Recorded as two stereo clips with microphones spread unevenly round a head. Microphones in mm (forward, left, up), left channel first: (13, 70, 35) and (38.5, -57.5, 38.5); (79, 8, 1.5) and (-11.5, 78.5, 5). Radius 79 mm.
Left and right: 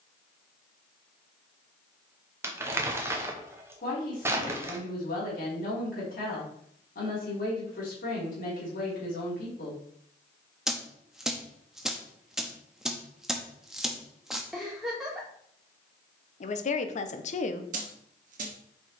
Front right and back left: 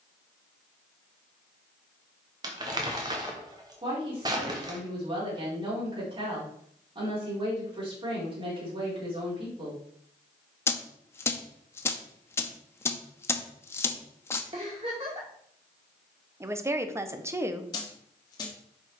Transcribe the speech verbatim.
Why he stopped when he was well again no one could tell, unless he waited for spring to make his way to his own people. It was very pleasant, too.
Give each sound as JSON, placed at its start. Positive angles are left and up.
{"t": 2.4, "sound": "crumpling", "azimuth_deg": -150, "distance_m": 0.9}
{"t": 3.8, "sound": "a woman speaking", "azimuth_deg": 100, "distance_m": 4.0}
{"t": 10.7, "sound": "a dropped coin", "azimuth_deg": 0, "distance_m": 0.8}
{"t": 14.5, "sound": "a giggle", "azimuth_deg": -165, "distance_m": 1.9}
{"t": 16.4, "sound": "a woman speaking", "azimuth_deg": 75, "distance_m": 1.0}
{"t": 17.7, "sound": "a dropped coin", "azimuth_deg": -95, "distance_m": 1.2}